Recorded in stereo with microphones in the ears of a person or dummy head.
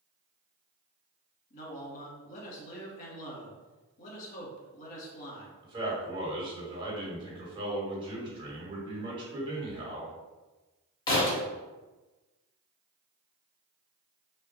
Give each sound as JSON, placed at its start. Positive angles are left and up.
{"t": 1.5, "sound": "a man speaking", "side_deg": 45, "distance_m": 1.2}
{"t": 5.6, "sound": "a man speaking", "side_deg": -25, "distance_m": 1.5}
{"t": 11.1, "sound": "a thud", "side_deg": 30, "distance_m": 1.2}